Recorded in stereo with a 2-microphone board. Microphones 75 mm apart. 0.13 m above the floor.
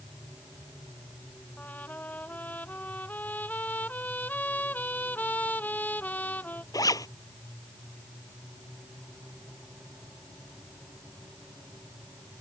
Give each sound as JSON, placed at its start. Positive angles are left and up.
{"t": 1.6, "sound": "a trumpet", "side_deg": 25}
{"t": 6.7, "sound": "a zipper", "side_deg": 60}